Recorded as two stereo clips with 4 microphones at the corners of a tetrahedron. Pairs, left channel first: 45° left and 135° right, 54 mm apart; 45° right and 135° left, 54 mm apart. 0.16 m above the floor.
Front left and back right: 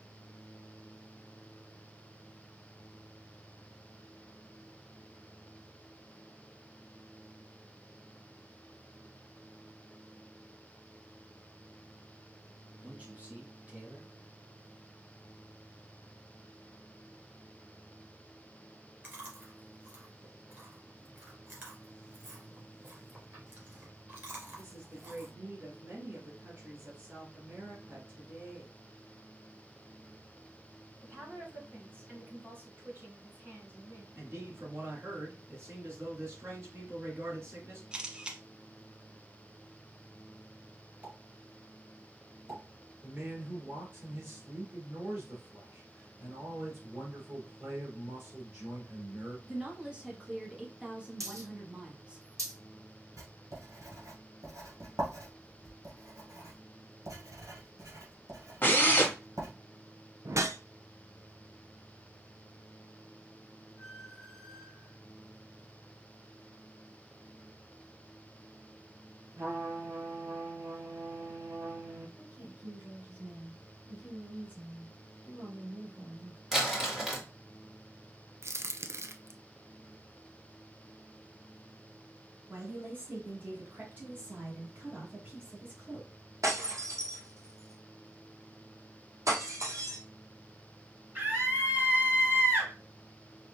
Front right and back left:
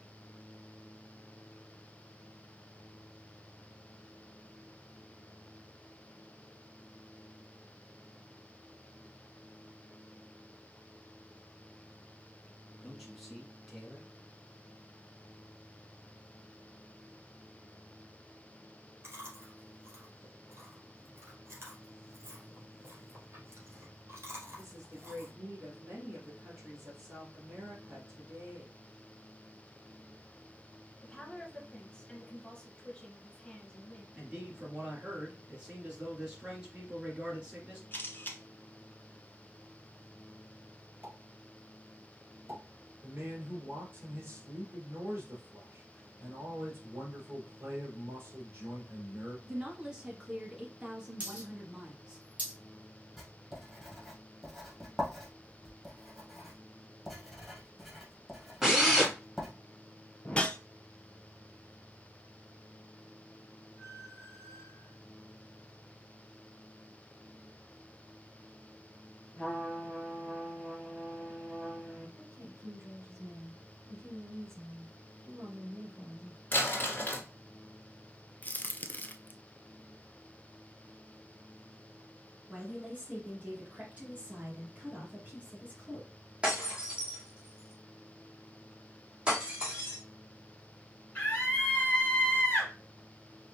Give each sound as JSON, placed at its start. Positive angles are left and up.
{"t": 12.8, "sound": "a man speaking", "azimuth_deg": -135, "distance_m": 1.6}
{"t": 19.0, "sound": "chewing", "azimuth_deg": 170, "distance_m": 2.5}
{"t": 24.6, "sound": "a woman speaking", "azimuth_deg": 175, "distance_m": 3.0}
{"t": 31.0, "sound": "a woman speaking", "azimuth_deg": -105, "distance_m": 1.8}
{"t": 34.1, "sound": "a man speaking", "azimuth_deg": -160, "distance_m": 2.5}
{"t": 37.9, "sound": "a camera shutter", "azimuth_deg": -65, "distance_m": 0.9}
{"t": 41.0, "sound": "a pop", "azimuth_deg": 170, "distance_m": 3.5}
{"t": 43.0, "sound": "a man speaking", "azimuth_deg": 175, "distance_m": 2.5}
{"t": 49.5, "sound": "a woman speaking", "azimuth_deg": 180, "distance_m": 1.0}
{"t": 51.2, "sound": "a dropped coin", "azimuth_deg": -160, "distance_m": 2.5}
{"t": 53.2, "sound": "writing", "azimuth_deg": -140, "distance_m": 2.0}
{"t": 58.6, "sound": "a drill", "azimuth_deg": 60, "distance_m": 1.7}
{"t": 60.2, "sound": "a whoosh", "azimuth_deg": -110, "distance_m": 0.5}
{"t": 63.8, "sound": "a squeak", "azimuth_deg": -45, "distance_m": 0.9}
{"t": 69.4, "sound": "a trumpet", "azimuth_deg": -120, "distance_m": 1.6}
{"t": 72.2, "sound": "a woman speaking", "azimuth_deg": 165, "distance_m": 3.5}
{"t": 76.5, "sound": "crumpling", "azimuth_deg": -55, "distance_m": 1.7}
{"t": 78.4, "sound": "a crack", "azimuth_deg": -100, "distance_m": 0.5}
{"t": 82.5, "sound": "a woman speaking", "azimuth_deg": -175, "distance_m": 2.0}
{"t": 86.4, "sound": "breaking glass", "azimuth_deg": -155, "distance_m": 1.8}
{"t": 91.2, "sound": "a scream", "azimuth_deg": -100, "distance_m": 1.7}